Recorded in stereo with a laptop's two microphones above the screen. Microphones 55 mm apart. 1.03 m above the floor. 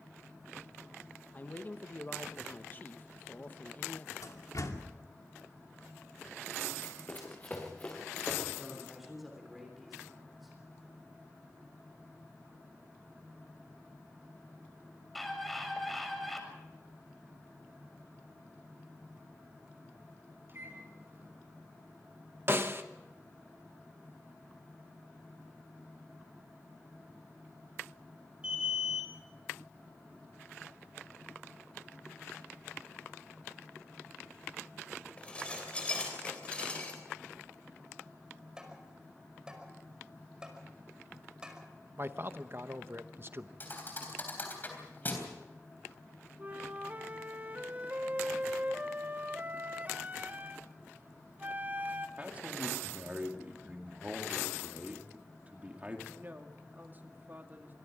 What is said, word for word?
I'm waiting for the arrival of my chief for offering any impressions of the Great Peace Conference. My father got over it, Mister Booth. Absolutely married between Paul and Faye to be either. No, Council Father.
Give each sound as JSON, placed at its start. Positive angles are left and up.
{"t": 1.3, "sound": "a woman speaking", "side_deg": 35, "distance_m": 0.9}
{"t": 4.2, "sound": "a door slam", "side_deg": 75, "distance_m": 2.5}
{"t": 6.8, "sound": "running footsteps", "side_deg": 30, "distance_m": 6.5}
{"t": 8.6, "sound": "a man speaking", "side_deg": 0, "distance_m": 3.0}
{"t": 15.2, "sound": "a scream", "side_deg": 0, "distance_m": 7.0}
{"t": 20.5, "sound": "a microwave", "side_deg": -45, "distance_m": 7.0}
{"t": 22.5, "sound": "a snare drum", "side_deg": -45, "distance_m": 1.1}
{"t": 28.4, "sound": "an alarm", "side_deg": -20, "distance_m": 4.0}
{"t": 35.2, "sound": "dishes clattering", "side_deg": 20, "distance_m": 3.5}
{"t": 38.6, "sound": "tapping", "side_deg": -15, "distance_m": 5.5}
{"t": 42.0, "sound": "a man speaking", "side_deg": -45, "distance_m": 0.8}
{"t": 43.6, "sound": "a thud", "side_deg": 35, "distance_m": 3.5}
{"t": 46.4, "sound": "a flute", "side_deg": -30, "distance_m": 0.6}
{"t": 52.2, "sound": "a man speaking", "side_deg": -25, "distance_m": 2.0}
{"t": 56.1, "sound": "a woman speaking", "side_deg": -35, "distance_m": 2.0}